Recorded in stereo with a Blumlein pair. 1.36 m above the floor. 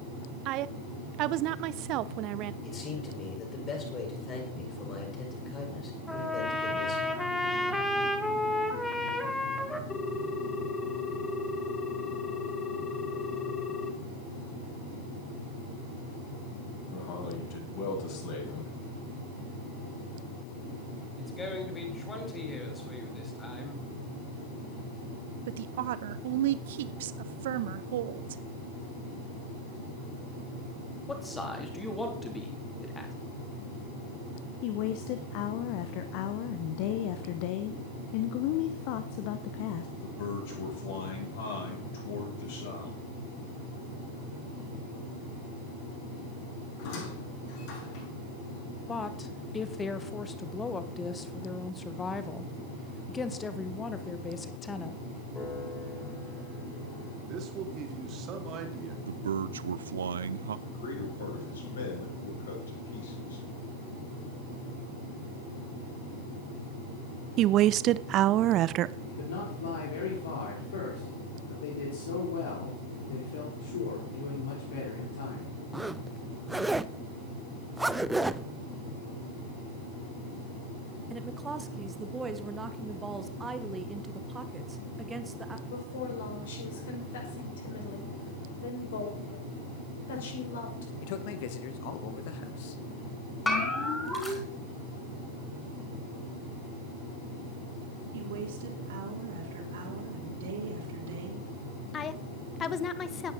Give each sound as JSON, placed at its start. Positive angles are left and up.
{"t": 0.5, "sound": "a woman speaking", "azimuth_deg": -40, "distance_m": 0.7}
{"t": 2.6, "sound": "a man speaking", "azimuth_deg": 25, "distance_m": 6.0}
{"t": 6.1, "sound": "a trumpet", "azimuth_deg": 5, "distance_m": 1.9}
{"t": 9.9, "sound": "a ringtone", "azimuth_deg": 15, "distance_m": 1.4}
{"t": 16.9, "sound": "a man speaking", "azimuth_deg": 45, "distance_m": 7.0}
{"t": 21.2, "sound": "a man speaking", "azimuth_deg": 15, "distance_m": 5.0}
{"t": 25.5, "sound": "a woman speaking", "azimuth_deg": -55, "distance_m": 0.8}
{"t": 31.1, "sound": "a man speaking", "azimuth_deg": 10, "distance_m": 3.5}
{"t": 34.6, "sound": "a woman speaking", "azimuth_deg": 45, "distance_m": 1.0}
{"t": 40.0, "sound": "a man speaking", "azimuth_deg": 50, "distance_m": 8.0}
{"t": 46.8, "sound": "a squeak", "azimuth_deg": 45, "distance_m": 7.5}
{"t": 48.9, "sound": "a woman speaking", "azimuth_deg": 15, "distance_m": 1.5}
{"t": 55.4, "sound": "a piano", "azimuth_deg": 15, "distance_m": 5.0}
{"t": 57.2, "sound": "a man speaking", "azimuth_deg": -35, "distance_m": 2.5}
{"t": 59.0, "sound": "a man speaking", "azimuth_deg": -65, "distance_m": 0.7}
{"t": 60.7, "sound": "a man speaking", "azimuth_deg": 65, "distance_m": 7.0}
{"t": 67.4, "sound": "a woman speaking", "azimuth_deg": -35, "distance_m": 0.6}
{"t": 69.0, "sound": "a man speaking", "azimuth_deg": 60, "distance_m": 4.0}
{"t": 75.7, "sound": "a zipper", "azimuth_deg": -5, "distance_m": 0.6}
{"t": 81.1, "sound": "a woman speaking", "azimuth_deg": -15, "distance_m": 1.3}
{"t": 85.7, "sound": "a woman speaking", "azimuth_deg": 60, "distance_m": 6.0}
{"t": 91.0, "sound": "a man speaking", "azimuth_deg": 50, "distance_m": 1.5}
{"t": 93.5, "sound": "a bell", "azimuth_deg": 10, "distance_m": 4.5}
{"t": 98.1, "sound": "a woman speaking", "azimuth_deg": -60, "distance_m": 3.0}
{"t": 101.9, "sound": "a woman speaking", "azimuth_deg": 25, "distance_m": 1.1}